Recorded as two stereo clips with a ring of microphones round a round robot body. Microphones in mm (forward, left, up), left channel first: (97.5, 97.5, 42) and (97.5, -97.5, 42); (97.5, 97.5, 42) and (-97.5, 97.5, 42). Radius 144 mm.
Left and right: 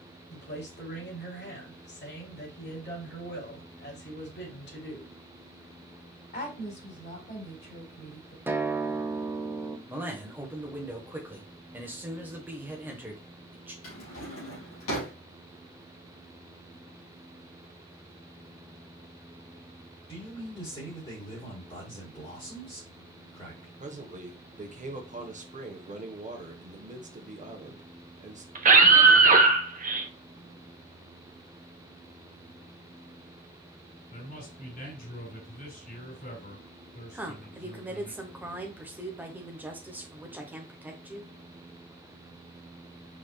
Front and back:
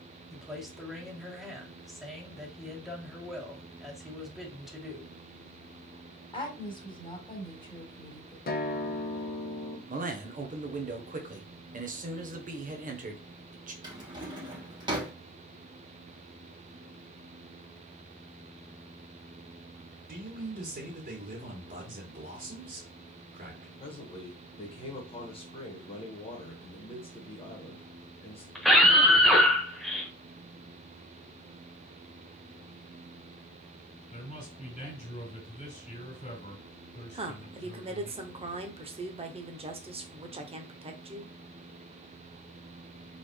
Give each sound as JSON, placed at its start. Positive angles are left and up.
{"t": 0.3, "sound": "a man speaking", "azimuth_deg": 90, "distance_m": 2.5}
{"t": 6.3, "sound": "a woman speaking", "azimuth_deg": 60, "distance_m": 3.5}
{"t": 8.5, "sound": "a guitar", "azimuth_deg": -15, "distance_m": 0.9}
{"t": 9.9, "sound": "a man speaking", "azimuth_deg": -165, "distance_m": 1.1}
{"t": 13.8, "sound": "a drawer", "azimuth_deg": 110, "distance_m": 2.5}
{"t": 20.1, "sound": "a man speaking", "azimuth_deg": 150, "distance_m": 2.5}
{"t": 23.8, "sound": "a man speaking", "azimuth_deg": -55, "distance_m": 1.2}
{"t": 28.6, "sound": "a scream", "azimuth_deg": -90, "distance_m": 1.1}
{"t": 34.1, "sound": "a man speaking", "azimuth_deg": 50, "distance_m": 3.5}
{"t": 37.1, "sound": "a woman speaking", "azimuth_deg": -165, "distance_m": 0.9}